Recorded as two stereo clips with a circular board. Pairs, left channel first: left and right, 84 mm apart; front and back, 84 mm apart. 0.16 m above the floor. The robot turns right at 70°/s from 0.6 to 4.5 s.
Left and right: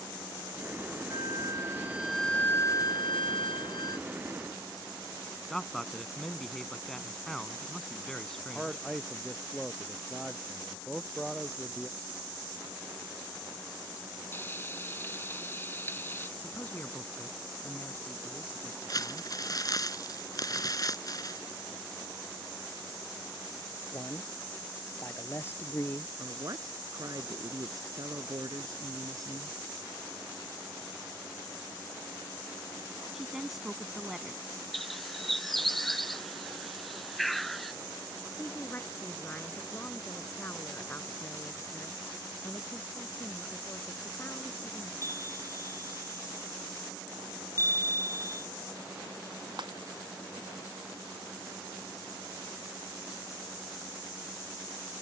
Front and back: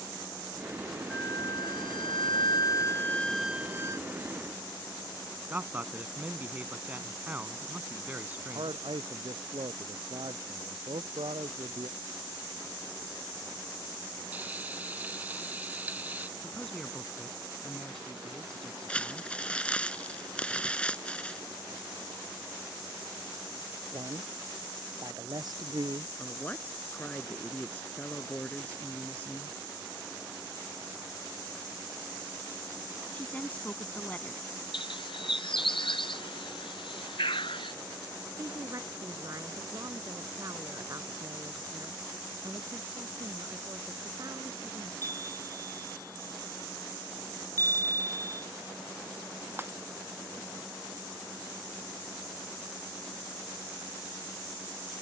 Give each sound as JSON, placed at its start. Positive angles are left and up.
{"t": 1.1, "sound": "a flute", "azimuth_deg": -70}
{"t": 5.5, "sound": "a man speaking", "azimuth_deg": 165}
{"t": 8.4, "sound": "a man speaking", "azimuth_deg": 180}
{"t": 14.3, "sound": "frying", "azimuth_deg": 125}
{"t": 16.4, "sound": "a man speaking", "azimuth_deg": 75}
{"t": 18.9, "sound": "crumpling", "azimuth_deg": 70}
{"t": 23.9, "sound": "a man speaking", "azimuth_deg": 150}
{"t": 26.2, "sound": "a woman speaking", "azimuth_deg": -65}
{"t": 33.1, "sound": "a woman speaking", "azimuth_deg": -10}
{"t": 34.7, "sound": "a bird", "azimuth_deg": 0}
{"t": 38.4, "sound": "a woman speaking", "azimuth_deg": 150}
{"t": 45.0, "sound": "a chime", "azimuth_deg": -50}
{"t": 49.6, "sound": "breaking glass", "azimuth_deg": -115}